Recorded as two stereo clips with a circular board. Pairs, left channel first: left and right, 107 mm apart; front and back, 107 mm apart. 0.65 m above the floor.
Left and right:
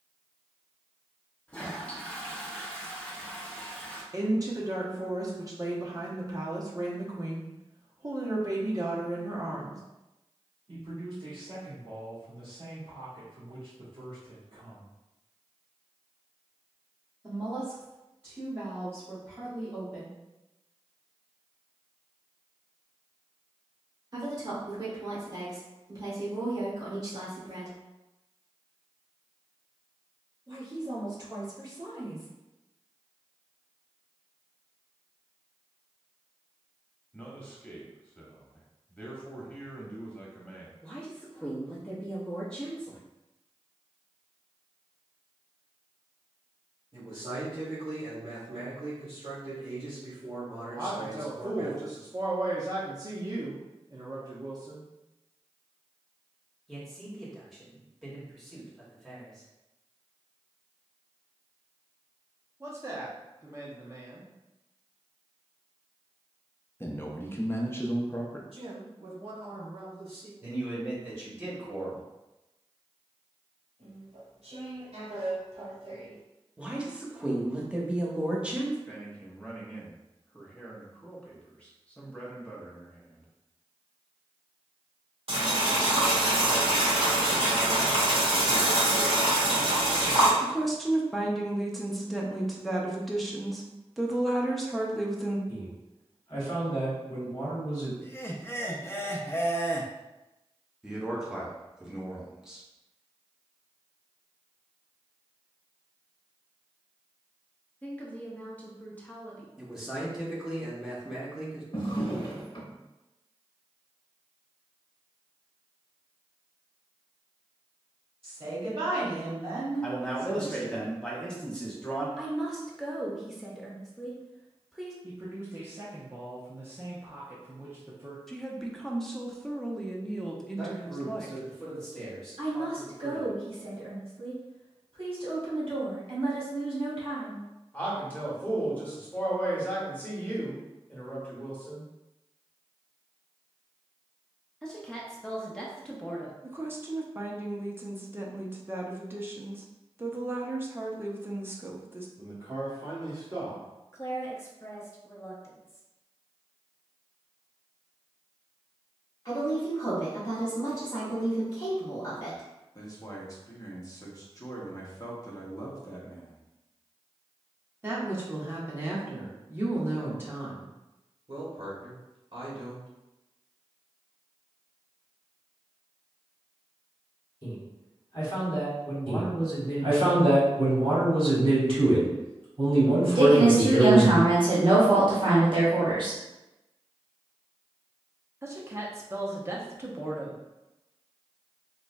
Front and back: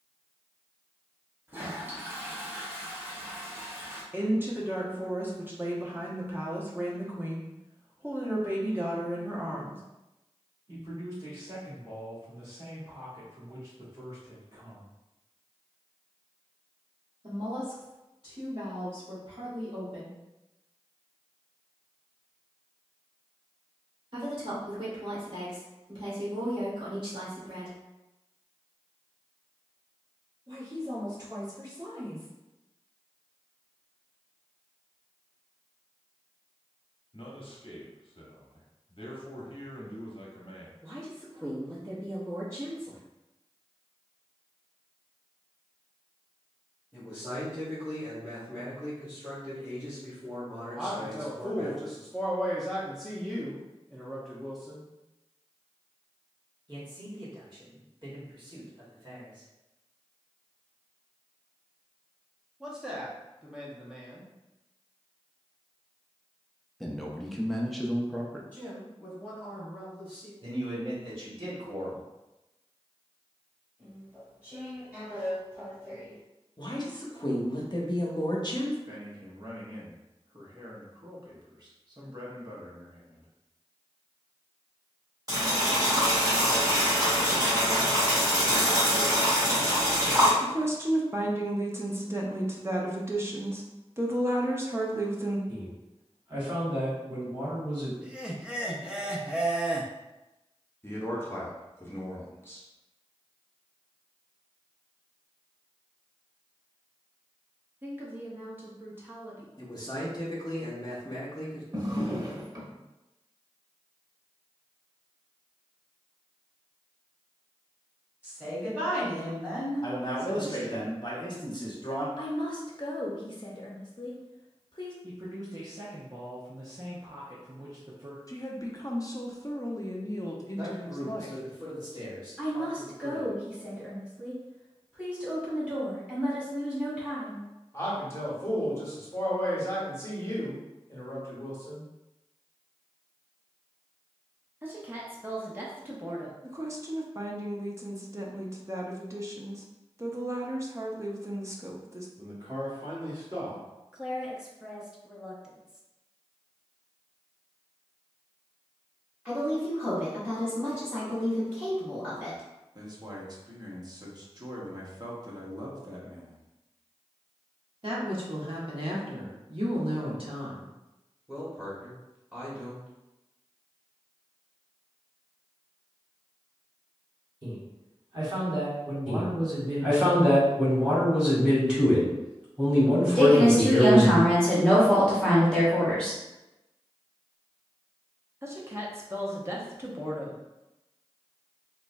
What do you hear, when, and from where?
1.5 s a toilet flushing: 150° left, 0.7 m
4.1 s a woman speaking: 120° right, 0.9 m
10.7 s a man speaking: 125° right, 1.7 m
17.2 s a woman speaking: 160° right, 1.4 m
24.1 s a woman speaking: 140° right, 1.8 m
30.5 s a woman speaking: 135° right, 1.6 m
37.1 s a man speaking: 15° left, 1.0 m
40.8 s a woman speaking: 165° left, 1.0 m
46.9 s a man speaking: 110° right, 1.6 m
50.8 s a man speaking: 85° right, 0.6 m
56.7 s a man speaking: straight behind, 1.6 m
62.6 s a man speaking: 100° right, 0.8 m
66.8 s a man speaking: 85° left, 0.5 m
68.5 s a woman speaking: 105° right, 1.9 m
70.4 s a man speaking: 155° right, 1.7 m
73.8 s chewing: 100° right, 1.5 m
76.6 s a woman speaking: 15° right, 0.7 m
78.9 s a man speaking: 165° left, 1.0 m
85.3 s boiling: 125° right, 1.6 m
90.4 s a woman speaking: straight behind, 0.6 m
95.5 s a man speaking: 135° left, 1.5 m
98.0 s laughter: 110° left, 0.6 m
100.8 s a man speaking: 20° right, 0.8 m
107.8 s a woman speaking: 145° left, 0.8 m
109.6 s a man speaking: 5° right, 0.7 m
111.7 s a drawer: 125° left, 0.8 m
118.2 s a woman speaking: 105° right, 1.8 m
119.8 s a man speaking: 10° left, 1.1 m
122.2 s a woman speaking: straight ahead, 0.7 m
125.0 s a man speaking: 145° right, 0.7 m
128.3 s a woman speaking: 5° left, 0.6 m
130.6 s a man speaking: 175° left, 1.3 m
132.4 s a woman speaking: 100° right, 1.8 m
137.7 s a man speaking: 30° left, 1.1 m
144.6 s a woman speaking: 160° left, 0.7 m
146.4 s a woman speaking: 140° right, 0.6 m
152.2 s a man speaking: 135° right, 1.9 m
153.9 s a woman speaking: 105° left, 0.7 m
159.2 s a woman speaking: 115° left, 1.1 m
162.8 s a man speaking: 140° left, 0.9 m
167.8 s a woman speaking: 155° right, 1.1 m
171.3 s a woman speaking: 100° right, 1.3 m
177.4 s a man speaking: 135° left, 1.4 m
179.1 s a man speaking: 100° right, 1.7 m
183.2 s a woman speaking: 80° right, 0.9 m
188.4 s a woman speaking: 135° right, 0.7 m